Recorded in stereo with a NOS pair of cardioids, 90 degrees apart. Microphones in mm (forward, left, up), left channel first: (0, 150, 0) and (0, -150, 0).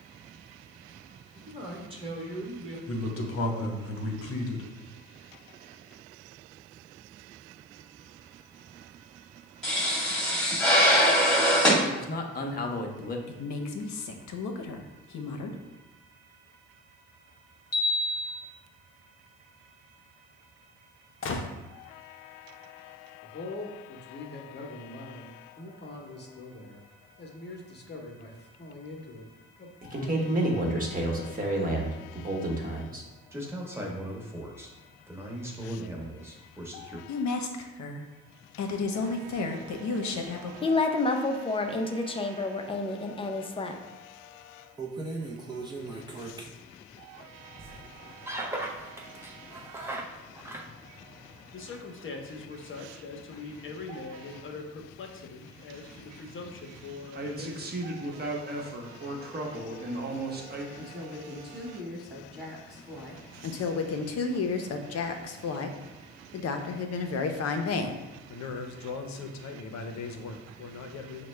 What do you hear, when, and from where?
1.4 s a man speaking: 15° right, 1.2 m
2.9 s a man speaking: 50° left, 1.1 m
9.6 s a pop: straight ahead, 1.2 m
11.8 s a man speaking: 30° left, 0.7 m
13.3 s a woman speaking: 65° left, 0.7 m
17.7 s a chime: 35° left, 0.7 m
21.2 s a gunshot: 45° left, 0.6 m
23.2 s a man speaking: 35° left, 0.9 m
29.8 s a man speaking: 30° right, 1.1 m
33.3 s a man speaking: 10° right, 1.1 m
37.1 s a woman speaking: 70° left, 0.7 m
40.6 s a woman speaking: 20° left, 0.5 m
44.8 s keys jangling: 15° right, 0.6 m
47.6 s a squeak: 10° right, 0.6 m
51.5 s a man speaking: 40° left, 0.7 m
57.1 s a man speaking: 30° right, 1.0 m
60.8 s a woman speaking: 5° right, 1.3 m
63.4 s a woman speaking: 55° left, 0.6 m
68.3 s a man speaking: 70° left, 0.6 m